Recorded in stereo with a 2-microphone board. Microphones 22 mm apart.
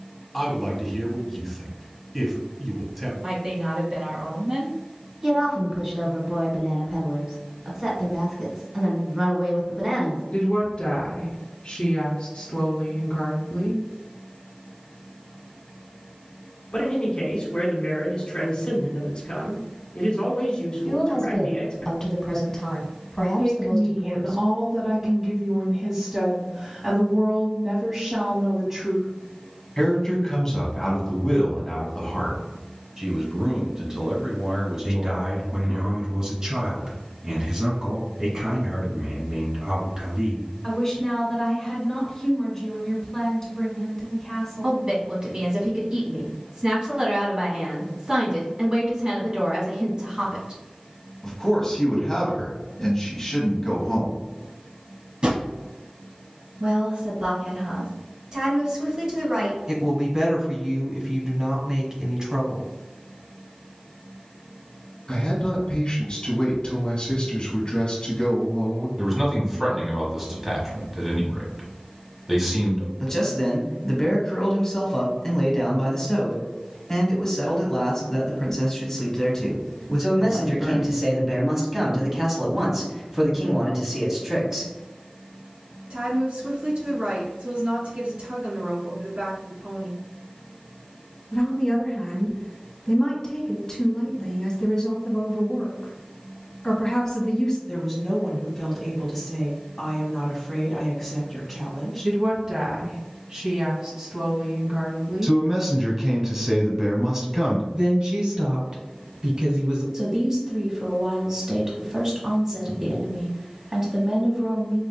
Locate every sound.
0.3 s a man speaking: centre (ahead or behind), 1.0 m
3.2 s a woman speaking: 30° right (ahead or behind), 1.5 m
5.2 s a woman speaking: 25° right (ahead or behind), 1.7 m
10.3 s a woman speaking: 45° left (ahead or behind), 1.2 m
16.7 s a man speaking: 40° left (ahead or behind), 1.6 m
20.9 s a woman speaking: 25° left (ahead or behind), 1.2 m
23.4 s a woman speaking: 15° right (ahead or behind), 1.5 m
29.8 s a man speaking: 25° left (ahead or behind), 1.1 m
33.0 s a man speaking: 25° right (ahead or behind), 1.2 m
34.8 s a man speaking: 30° right (ahead or behind), 1.9 m
40.6 s a woman speaking: 15° left (ahead or behind), 1.9 m
44.6 s a woman speaking: 30° right (ahead or behind), 2.0 m
51.2 s a man speaking: 20° left (ahead or behind), 1.5 m
55.2 s a drawer: 45° right (ahead or behind), 1.5 m
56.6 s a woman speaking: 55° right (ahead or behind), 2.0 m
58.3 s a woman speaking: 30° right (ahead or behind), 1.6 m
59.7 s a woman speaking: 25° right (ahead or behind), 1.2 m
65.1 s a man speaking: 40° left (ahead or behind), 1.7 m
69.0 s a man speaking: 10° right (ahead or behind), 1.1 m
73.0 s a man speaking: 25° left (ahead or behind), 1.2 m
80.0 s a man speaking: 10° right (ahead or behind), 1.1 m
85.9 s a woman speaking: 60° right (ahead or behind), 2.0 m
91.3 s a woman speaking: 25° left (ahead or behind), 1.5 m
97.7 s a woman speaking: 5° left (ahead or behind), 1.1 m
102.0 s a woman speaking: 30° right (ahead or behind), 1.7 m
105.2 s a man speaking: 15° right (ahead or behind), 1.0 m
107.7 s a woman speaking: 35° right (ahead or behind), 1.5 m
109.9 s a woman speaking: 25° right (ahead or behind), 1.1 m